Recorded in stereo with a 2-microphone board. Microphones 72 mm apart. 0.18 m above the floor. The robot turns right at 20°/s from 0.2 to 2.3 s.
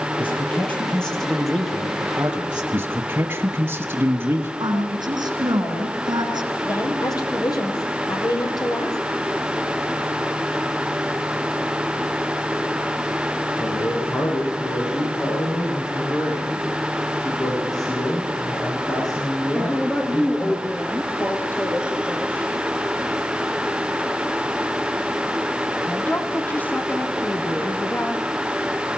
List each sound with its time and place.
0.2 s a man speaking: 150° left, 4.5 m; by 2.6 s 165° right, 4.5 m
2.7 s a man speaking: 30° right (ahead or behind), 1.2 m
4.6 s a woman speaking: 70° right (ahead or behind), 6 m
6.6 s a woman speaking: 65° left (ahead or behind), 5.5 m
13.6 s a man speaking: 60° left (ahead or behind), 7.5 m
19.5 s a woman speaking: 25° left (ahead or behind), 2.5 m
25.9 s a woman speaking: 25° left (ahead or behind), 1.2 m